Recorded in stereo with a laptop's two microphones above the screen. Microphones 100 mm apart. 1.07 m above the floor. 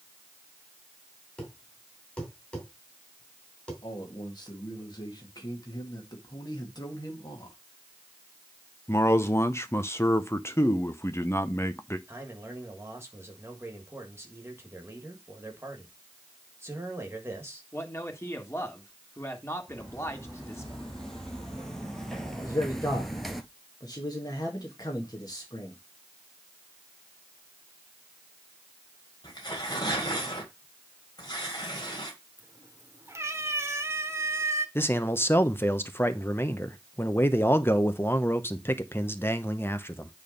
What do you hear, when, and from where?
1.4 s a thud: 10° left (ahead or behind), 2.5 m
3.8 s a man speaking: 45° left (ahead or behind), 2 m
8.9 s a man speaking: 25° left (ahead or behind), 0.6 m
12.1 s a man speaking: 25° right (ahead or behind), 1.5 m
17.7 s a man speaking: 25° left (ahead or behind), 2 m
19.7 s footsteps: 5° left (ahead or behind), 2.5 m; by 23.4 s centre (ahead or behind), 1.0 m
22.4 s a man speaking: 40° left (ahead or behind), 1.6 m
29.2 s tearing paper: 45° left (ahead or behind), 2.0 m
32.4 s a cat meowing: 25° right (ahead or behind), 1.1 m
34.8 s a man speaking: 20° left (ahead or behind), 0.8 m